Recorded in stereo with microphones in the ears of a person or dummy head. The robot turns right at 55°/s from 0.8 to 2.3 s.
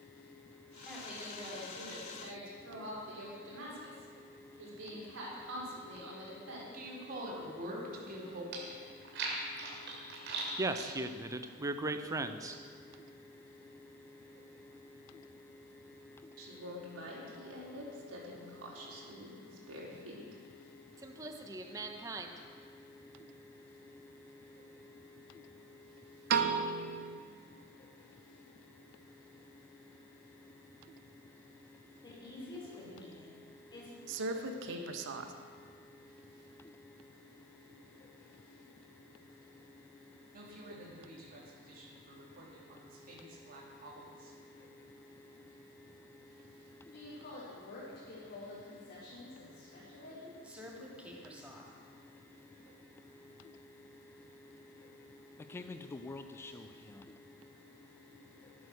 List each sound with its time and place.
0.8 s a woman speaking: 170° left, 6 m; by 6.6 s 110° right, 6 m
6.7 s a woman speaking: 55° right (ahead or behind), 4 m
8.5 s chewing: 50° right (ahead or behind), 2 m
10.6 s a man speaking: 15° right (ahead or behind), 0.6 m
16.4 s a woman speaking: 80° right, 4.5 m
21.0 s a woman speaking: 20° right (ahead or behind), 1.2 m
26.3 s a piano: 50° right (ahead or behind), 0.8 m
32.0 s a woman speaking: 30° left (ahead or behind), 5 m
34.1 s a woman speaking: 60° right (ahead or behind), 1.6 m
40.3 s a woman speaking: 40° right (ahead or behind), 4.5 m
46.9 s a woman speaking: 50° left (ahead or behind), 6 m
50.4 s a woman speaking: 10° right (ahead or behind), 3 m
55.4 s a man speaking: 15° left (ahead or behind), 0.6 m